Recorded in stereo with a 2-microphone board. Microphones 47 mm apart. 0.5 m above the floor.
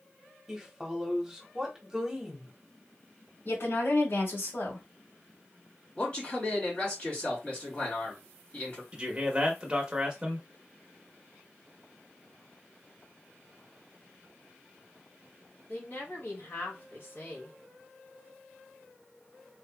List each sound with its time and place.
0.5 s a woman speaking: 5° right (ahead or behind), 1.1 m
3.5 s a woman speaking: 55° left (ahead or behind), 2 m
6.0 s a man speaking: 30° left (ahead or behind), 1.8 m
8.9 s a man speaking: 15° right (ahead or behind), 0.7 m
15.7 s a woman speaking: 60° left (ahead or behind), 2.0 m